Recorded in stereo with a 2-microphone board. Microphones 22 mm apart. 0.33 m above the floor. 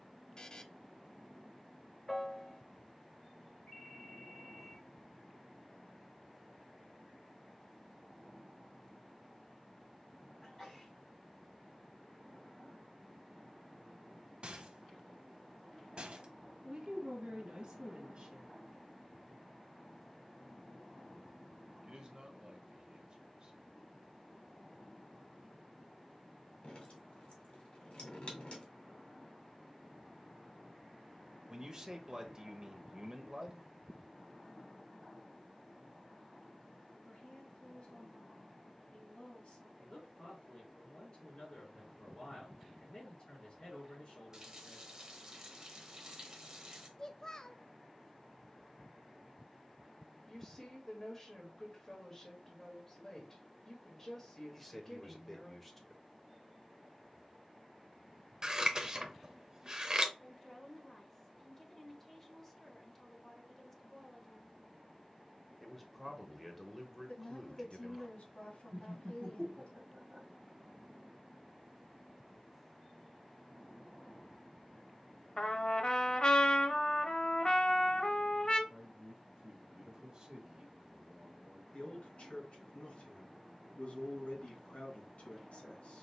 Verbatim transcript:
We can grow very nicely in the shed. It is not like the answers. When you say blood, do you mean human blood? Her hand goes on below something. He looked thoughtfully from one to another of them for a while, and then he turned his head over his shoulders and said, You see, the notion of good fellowship develops late. You can just see its He said he was a bit here. used to it. Then throw in the rice, and give it an occasional stir until the water begins to boil again. It was probably a deliberate but clue to give him... But brought from Mount Pelion. The old church of Nottingham was already crowded to excess.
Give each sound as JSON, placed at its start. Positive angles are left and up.
{"t": 0.4, "sound": "a buzzer", "side_deg": 30, "distance_m": 0.5}
{"t": 2.1, "sound": "a piano", "side_deg": 25, "distance_m": 0.9}
{"t": 3.7, "sound": "a ringtone", "side_deg": 40, "distance_m": 3.5}
{"t": 10.4, "sound": "a sneeze", "side_deg": 20, "distance_m": 3.0}
{"t": 14.4, "sound": "a rattle", "side_deg": -50, "distance_m": 0.8}
{"t": 16.6, "sound": "a woman speaking", "side_deg": -50, "distance_m": 2.0}
{"t": 21.8, "sound": "a man speaking", "side_deg": -40, "distance_m": 1.1}
{"t": 26.6, "sound": "dripping", "side_deg": 55, "distance_m": 1.9}
{"t": 31.5, "sound": "a man speaking", "side_deg": -30, "distance_m": 1.0}
{"t": 37.0, "sound": "a woman speaking", "side_deg": 65, "distance_m": 2.5}
{"t": 39.8, "sound": "a man speaking", "side_deg": 45, "distance_m": 3.0}
{"t": 44.3, "sound": "a running tap", "side_deg": -25, "distance_m": 1.0}
{"t": 47.0, "sound": "a child speaking", "side_deg": 30, "distance_m": 0.6}
{"t": 50.3, "sound": "a woman speaking", "side_deg": 20, "distance_m": 1.5}
{"t": 54.5, "sound": "a man speaking", "side_deg": 10, "distance_m": 0.9}
{"t": 58.4, "sound": "scissors", "side_deg": -30, "distance_m": 0.7}
{"t": 60.2, "sound": "a woman speaking", "side_deg": 15, "distance_m": 0.9}
{"t": 65.6, "sound": "a man speaking", "side_deg": 0, "distance_m": 1.0}
{"t": 67.1, "sound": "a woman speaking", "side_deg": 65, "distance_m": 1.9}
{"t": 68.7, "sound": "laughter", "side_deg": -45, "distance_m": 1.9}
{"t": 75.4, "sound": "a trumpet", "side_deg": 35, "distance_m": 0.7}
{"t": 78.7, "sound": "a man speaking", "side_deg": -35, "distance_m": 1.1}
{"t": 81.7, "sound": "a man speaking", "side_deg": 65, "distance_m": 3.5}